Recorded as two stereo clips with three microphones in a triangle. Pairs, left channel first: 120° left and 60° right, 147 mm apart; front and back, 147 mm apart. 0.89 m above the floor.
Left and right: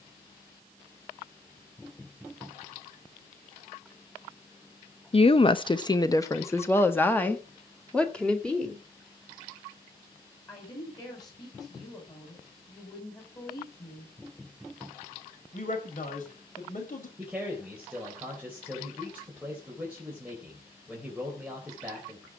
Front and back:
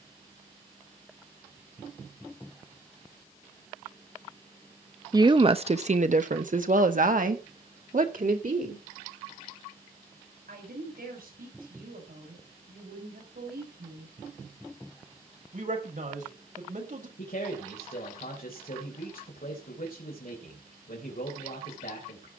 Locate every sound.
5.1 s a woman speaking: 130° left, 0.8 m; by 8.8 s 155° right, 2.5 m
10.5 s a woman speaking: 175° right, 6.5 m
15.5 s a man speaking: 150° left, 5.5 m
17.2 s a man speaking: 20° left, 3.5 m